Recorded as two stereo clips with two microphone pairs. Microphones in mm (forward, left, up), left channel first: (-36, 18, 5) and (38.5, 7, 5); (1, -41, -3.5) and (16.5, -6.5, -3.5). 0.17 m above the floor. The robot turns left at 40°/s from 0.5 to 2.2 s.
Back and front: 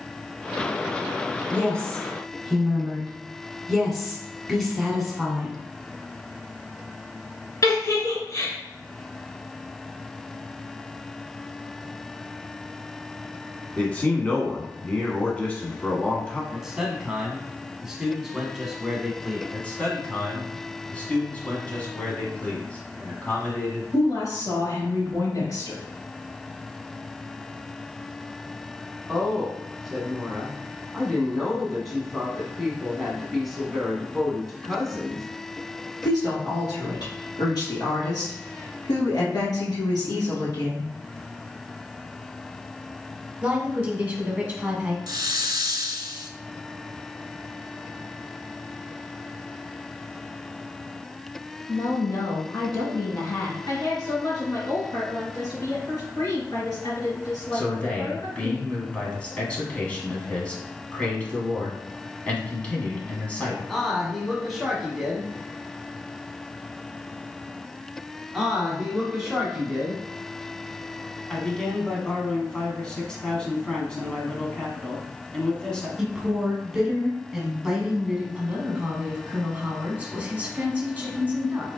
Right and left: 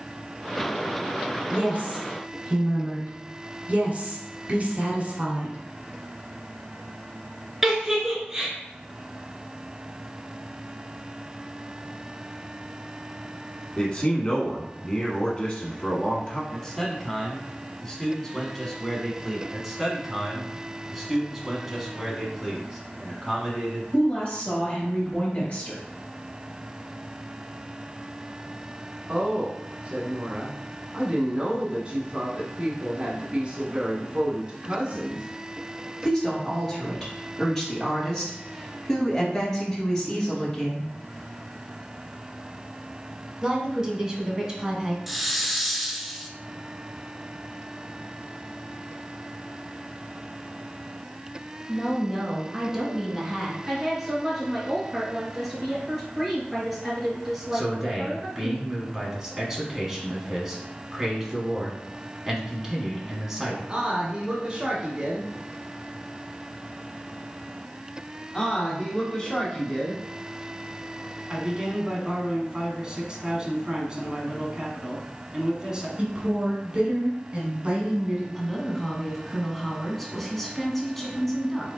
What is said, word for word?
Yes, he murmured. Yes, be satisfied. They'd seen no one, near or distant, for a long time. At study time, the students went just where they pleased. At study time, the students went just where they pleased and accommodated. Who last saw Henry Poindexter? Oh, said Nora. I didn't know that you thought that people had to be so very devoted to cousins. Please don't alter it, urged the artist, who, advancing to his easel again. Line the pudding dish with a rich pie pay. No, no, I don't mean the hat. I had so much of my old part left as to be at first grieved by this evident dislike. So they, being moved by this exhortation of his, praised the Lord, and continued and recited. Ah, he looked a shark, he did. Ah, he looked a shark, he did. I began by borrowing five or six thousand francs on my little capital, and with this I... He poured bitter and biting bitter. Another hobby of Colonel Howard's was his fancy chickens and ducks.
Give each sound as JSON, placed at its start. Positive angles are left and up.
{"t": 1.5, "sound": "a woman speaking", "azimuth_deg": 110, "distance_m": 1.7}
{"t": 7.6, "sound": "a giggle", "azimuth_deg": 145, "distance_m": 1.3}
{"t": 13.8, "sound": "a man speaking", "azimuth_deg": -135, "distance_m": 1.3}
{"t": 16.5, "sound": "a man speaking", "azimuth_deg": -80, "distance_m": 1.1}
{"t": 19.5, "sound": "a man speaking", "azimuth_deg": 150, "distance_m": 1.5}
{"t": 23.9, "sound": "a woman speaking", "azimuth_deg": -170, "distance_m": 2.5}
{"t": 29.1, "sound": "a woman speaking", "azimuth_deg": 80, "distance_m": 1.2}
{"t": 36.0, "sound": "a woman speaking", "azimuth_deg": 170, "distance_m": 2.5}
{"t": 43.4, "sound": "a woman speaking", "azimuth_deg": 20, "distance_m": 1.2}
{"t": 45.1, "sound": "a hiss", "azimuth_deg": -30, "distance_m": 0.5}
{"t": 51.7, "sound": "a woman speaking", "azimuth_deg": 145, "distance_m": 1.5}
{"t": 53.7, "sound": "a woman speaking", "azimuth_deg": 155, "distance_m": 2.5}
{"t": 57.5, "sound": "a man speaking", "azimuth_deg": 135, "distance_m": 1.3}
{"t": 63.7, "sound": "a man speaking", "azimuth_deg": 80, "distance_m": 1.0}
{"t": 68.3, "sound": "a man speaking", "azimuth_deg": -80, "distance_m": 1.2}
{"t": 71.3, "sound": "a man speaking", "azimuth_deg": 110, "distance_m": 1.1}
{"t": 76.0, "sound": "a woman speaking", "azimuth_deg": 65, "distance_m": 1.3}
{"t": 78.3, "sound": "a woman speaking", "azimuth_deg": -45, "distance_m": 1.2}